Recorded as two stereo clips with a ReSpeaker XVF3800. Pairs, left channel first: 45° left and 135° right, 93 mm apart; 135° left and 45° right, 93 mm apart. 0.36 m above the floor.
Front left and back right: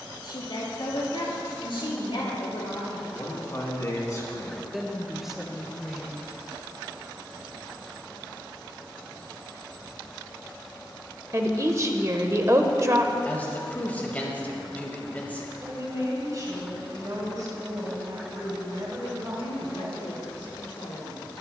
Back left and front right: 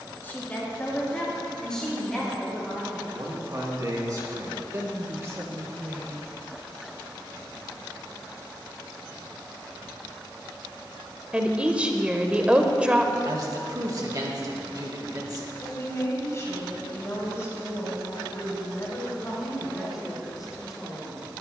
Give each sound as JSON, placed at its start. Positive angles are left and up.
{"t": 0.2, "sound": "a woman speaking", "azimuth_deg": 70, "distance_m": 3.5}
{"t": 3.1, "sound": "a man speaking", "azimuth_deg": -5, "distance_m": 3.0}
{"t": 4.7, "sound": "a woman speaking", "azimuth_deg": -50, "distance_m": 1.1}
{"t": 11.3, "sound": "a woman speaking", "azimuth_deg": -115, "distance_m": 1.0}
{"t": 13.2, "sound": "a man speaking", "azimuth_deg": -20, "distance_m": 1.6}
{"t": 15.6, "sound": "a woman speaking", "azimuth_deg": -175, "distance_m": 3.5}
{"t": 19.4, "sound": "a woman speaking", "azimuth_deg": 40, "distance_m": 4.0}